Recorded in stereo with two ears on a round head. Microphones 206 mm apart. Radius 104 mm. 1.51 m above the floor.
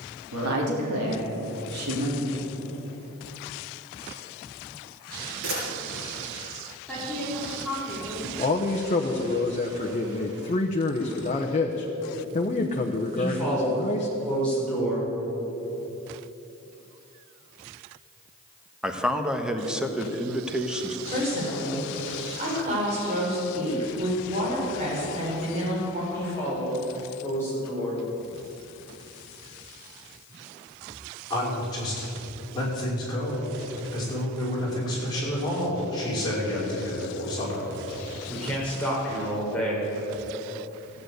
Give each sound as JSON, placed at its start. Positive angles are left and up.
{"t": 0.3, "sound": "a woman speaking", "side_deg": -80, "distance_m": 3.5}
{"t": 5.4, "sound": "a camera shutter", "side_deg": -70, "distance_m": 5.5}
{"t": 6.9, "sound": "a woman speaking", "side_deg": 0, "distance_m": 4.0}
{"t": 8.4, "sound": "a man speaking", "side_deg": 35, "distance_m": 1.1}
{"t": 13.2, "sound": "a woman speaking", "side_deg": 5, "distance_m": 6.0}
{"t": 18.8, "sound": "a man speaking", "side_deg": -5, "distance_m": 1.4}
{"t": 21.1, "sound": "a woman speaking", "side_deg": -30, "distance_m": 5.0}
{"t": 26.1, "sound": "a woman speaking", "side_deg": 10, "distance_m": 6.0}
{"t": 31.3, "sound": "a man speaking", "side_deg": 20, "distance_m": 5.5}
{"t": 38.3, "sound": "a man speaking", "side_deg": 5, "distance_m": 4.5}